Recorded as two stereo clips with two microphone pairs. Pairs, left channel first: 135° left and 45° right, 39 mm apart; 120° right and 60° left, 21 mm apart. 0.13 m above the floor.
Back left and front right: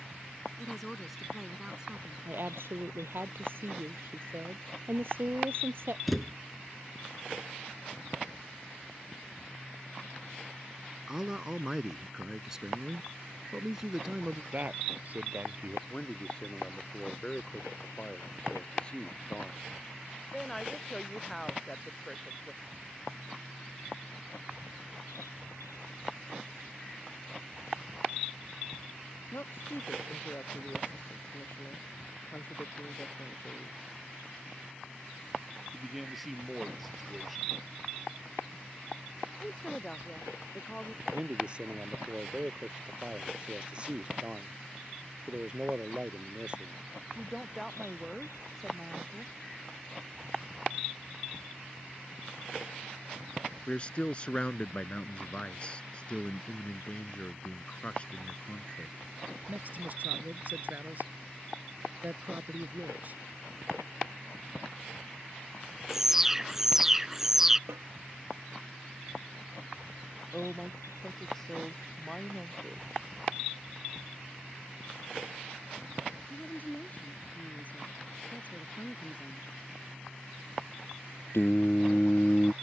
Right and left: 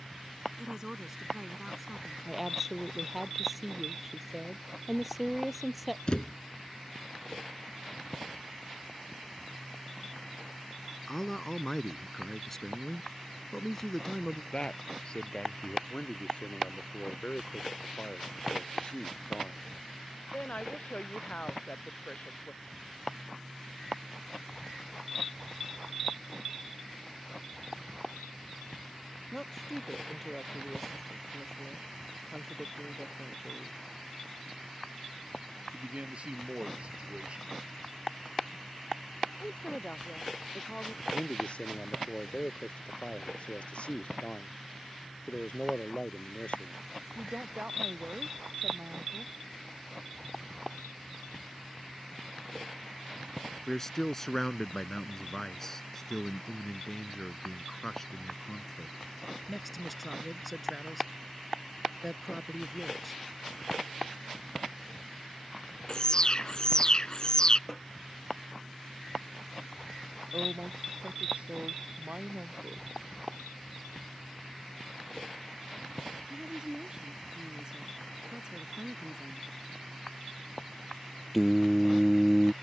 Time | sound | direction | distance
0.6 | a woman speaking | 65° left | ?
2.2 | a woman speaking | 25° right | ?
6.1 | a thud | 130° right | ?
11.1 | a man speaking | 80° right | ?
14.5 | a man speaking | 85° right | ?
15.9 | a man speaking | 160° right | ?
20.3 | a woman speaking | 145° right | ?
29.3 | a woman speaking | 155° left | ?
35.7 | a man speaking | 45° left | ?
39.4 | a woman speaking | 160° right | ?
41.1 | a man speaking | 105° right | ?
47.1 | a woman speaking | 45° left | ?
53.7 | a man speaking | 175° left | ?
59.5 | a man speaking | 35° right | ?
65.9 | an alarm | 115° right | ?
67.7 | a snare drum | 50° right | ?
70.3 | a woman speaking | 55° left | ?
76.3 | a woman speaking | 105° left | ?
81.3 | singing | 150° left | ?